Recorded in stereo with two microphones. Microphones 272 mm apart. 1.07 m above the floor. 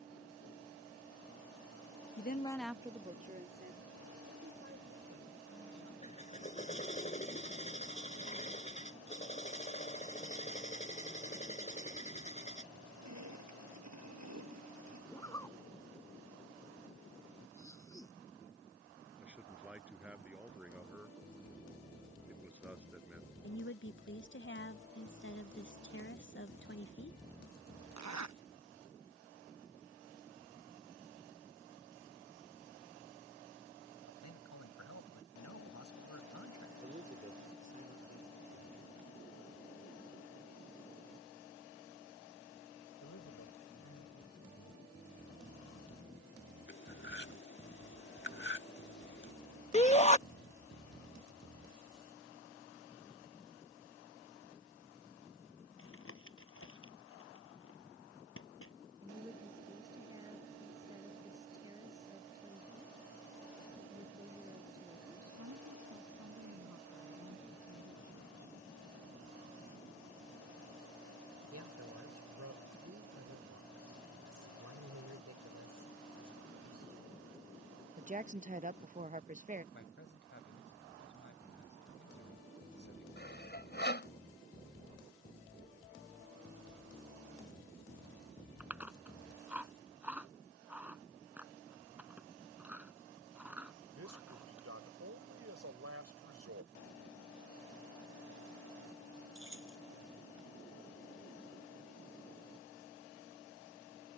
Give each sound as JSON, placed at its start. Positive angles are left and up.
{"t": 2.2, "sound": "a woman speaking", "side_deg": 45}
{"t": 6.0, "sound": "a drill", "side_deg": 25}
{"t": 12.7, "sound": "crushing", "side_deg": -80}
{"t": 15.1, "sound": "a zipper", "side_deg": 10}
{"t": 19.2, "sound": "a man speaking", "side_deg": -5}
{"t": 23.4, "sound": "a woman speaking", "side_deg": 45}
{"t": 28.0, "sound": "a zipper", "side_deg": -85}
{"t": 34.1, "sound": "a man speaking", "side_deg": 80}
{"t": 36.8, "sound": "a man speaking", "side_deg": -30}
{"t": 43.0, "sound": "a man speaking", "side_deg": 85}
{"t": 46.7, "sound": "cutlery clinking", "side_deg": 45}
{"t": 49.7, "sound": "a shout", "side_deg": 25}
{"t": 55.8, "sound": "tapping", "side_deg": 50}
{"t": 59.0, "sound": "a woman speaking", "side_deg": -15}
{"t": 65.2, "sound": "a woman speaking", "side_deg": -90}
{"t": 71.5, "sound": "a man speaking", "side_deg": -70}
{"t": 78.0, "sound": "a woman speaking", "side_deg": -30}
{"t": 79.7, "sound": "a man speaking", "side_deg": 45}
{"t": 83.2, "sound": "sawing", "side_deg": 40}
{"t": 88.6, "sound": "chewing", "side_deg": -5}
{"t": 94.0, "sound": "a man speaking", "side_deg": -60}
{"t": 99.3, "sound": "keys jangling", "side_deg": -50}